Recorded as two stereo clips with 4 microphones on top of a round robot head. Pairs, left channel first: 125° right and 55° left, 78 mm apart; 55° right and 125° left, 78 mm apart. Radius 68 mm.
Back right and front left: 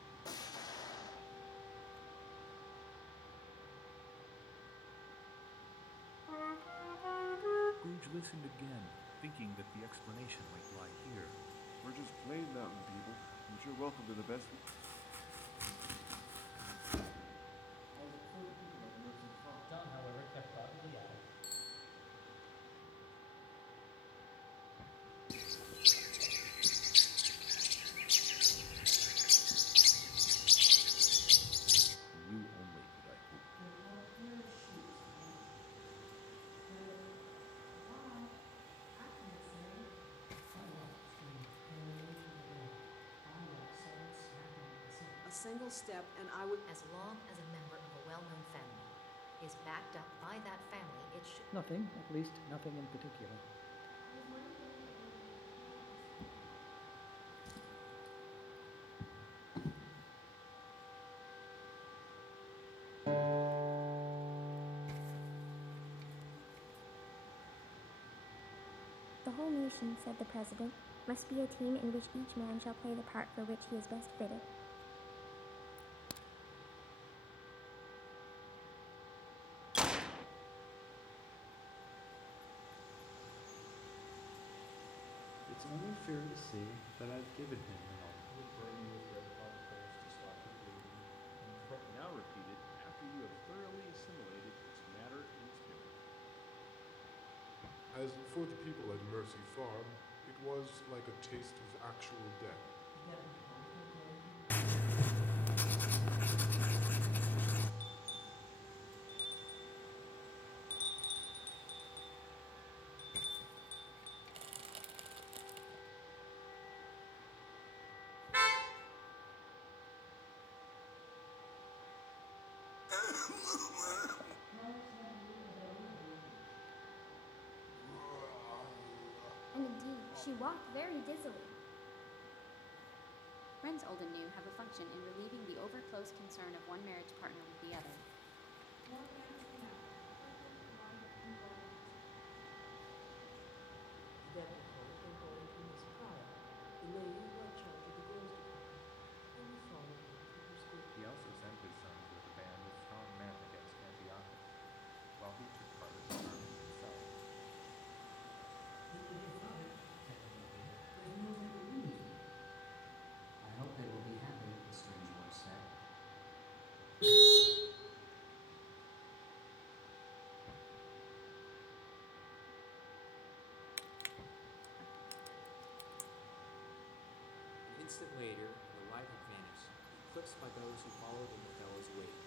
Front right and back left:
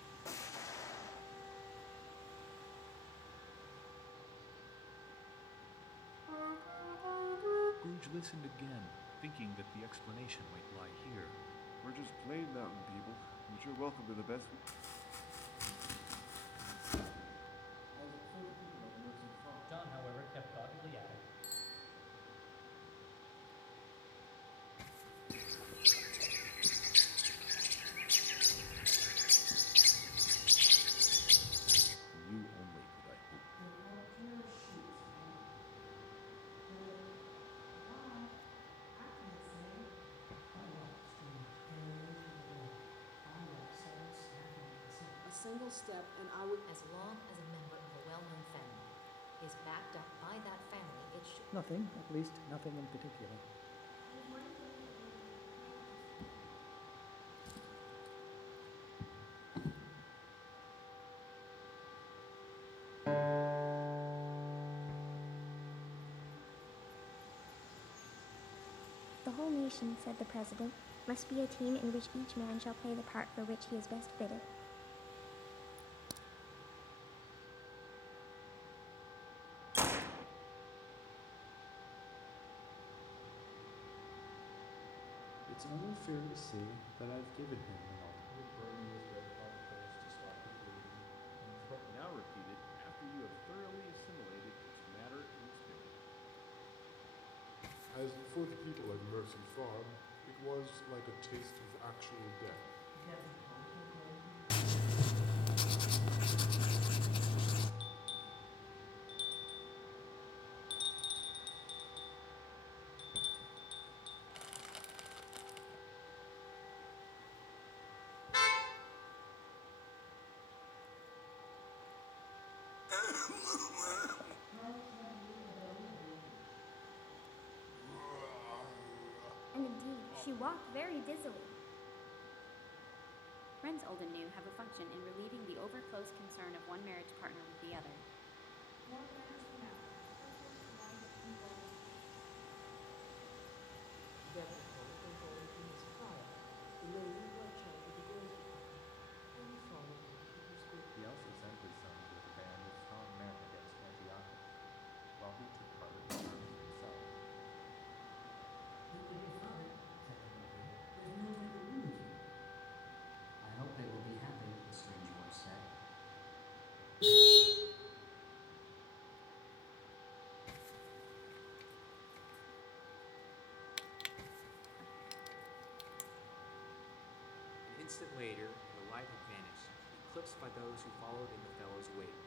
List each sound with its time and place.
0.2 s an explosion: 100° right, 1.0 m
6.3 s a flute: 160° left, 0.9 m
7.8 s a man speaking: 70° left, 0.7 m
11.8 s a man speaking: 95° right, 0.9 m
14.7 s chopping: 5° right, 1.9 m
17.9 s a man speaking: 85° left, 4 m
19.7 s a man speaking: 150° right, 4.5 m
21.4 s a bicycle bell: 100° right, 4 m
25.3 s a bird: 125° right, 0.6 m
32.1 s a man speaking: straight ahead, 0.9 m
33.6 s a woman speaking: 5° right, 6 m
40.5 s a man speaking: 5° right, 8 m
45.2 s a woman speaking: 145° left, 1.5 m
46.7 s a woman speaking: 40° right, 2 m
51.5 s a man speaking: 65° right, 1.0 m
54.1 s a woman speaking: 55° left, 8.5 m
56.2 s a drawer: 85° right, 1.6 m
63.1 s a guitar: 45° left, 2 m
69.2 s a woman speaking: 15° left, 0.6 m
75.8 s a crack: 160° left, 0.6 m
79.8 s a gunshot: 125° left, 1.0 m
85.5 s a man speaking: 50° right, 1.5 m
88.3 s a man speaking: 175° left, 3 m
91.9 s a man speaking: 65° right, 1.2 m
97.9 s a man speaking: 35° right, 2 m
103.0 s a woman speaking: 165° right, 4.5 m
104.5 s writing: 55° right, 0.8 m
107.8 s a bell: 65° right, 2.5 m
114.3 s crushing: 40° left, 0.9 m
118.3 s a car horn: 15° right, 5 m
122.9 s a cough: 95° right, 1.4 m
124.5 s a man speaking: 65° left, 9.5 m
127.8 s laughter: 145° right, 1.7 m
129.5 s a woman speaking: 110° right, 1.5 m
133.6 s a woman speaking: 170° right, 1.2 m
138.9 s a woman speaking: 115° right, 6 m
144.2 s a woman speaking: 100° right, 3 m
150.9 s a man speaking: 30° right, 1.5 m
156.0 s a gunshot: 145° right, 4 m
158.9 s a man speaking: 100° right, 9 m
163.4 s a man speaking: 5° left, 4.5 m
167.0 s a car horn: 60° right, 4.5 m
173.8 s crushing: 60° left, 0.7 m
177.7 s a man speaking: 135° right, 1.5 m